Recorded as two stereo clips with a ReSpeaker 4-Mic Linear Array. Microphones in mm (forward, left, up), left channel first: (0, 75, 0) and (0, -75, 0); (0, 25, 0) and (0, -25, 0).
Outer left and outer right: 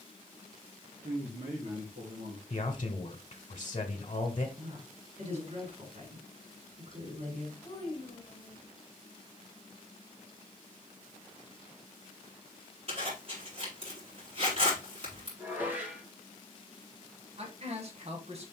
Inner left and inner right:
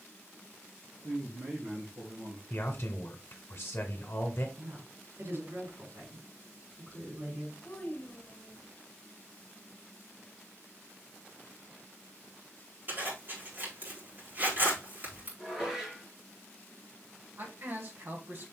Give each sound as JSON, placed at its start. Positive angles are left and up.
{"t": 1.0, "sound": "a man speaking", "side_deg": -50, "distance_m": 3.5}
{"t": 2.5, "sound": "a man speaking", "side_deg": 35, "distance_m": 1.2}
{"t": 4.6, "sound": "a woman speaking", "side_deg": -50, "distance_m": 5.0}
{"t": 7.6, "sound": "a child speaking", "side_deg": 35, "distance_m": 1.3}
{"t": 12.9, "sound": "a zipper", "side_deg": -40, "distance_m": 5.0}
{"t": 15.4, "sound": "dishes clattering", "side_deg": -15, "distance_m": 2.5}
{"t": 17.4, "sound": "a man speaking", "side_deg": -45, "distance_m": 1.6}